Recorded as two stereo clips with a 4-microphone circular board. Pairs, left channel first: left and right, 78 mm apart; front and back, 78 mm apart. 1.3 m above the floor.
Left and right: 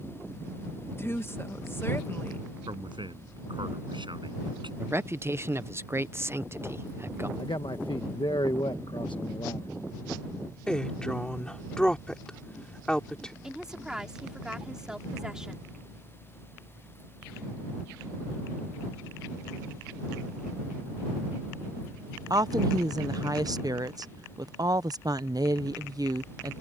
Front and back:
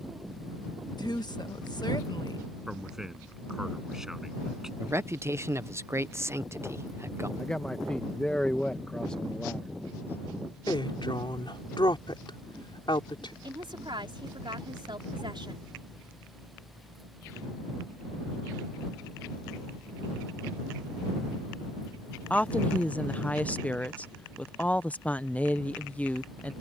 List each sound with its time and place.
1.0 s a woman speaking: 30° left
2.7 s a man speaking: 95° right
4.8 s a man speaking: 135° right
7.4 s a man speaking: 75° left
10.7 s a woman speaking: 10° left
13.4 s a woman speaking: 170° right
22.3 s a woman speaking: 70° right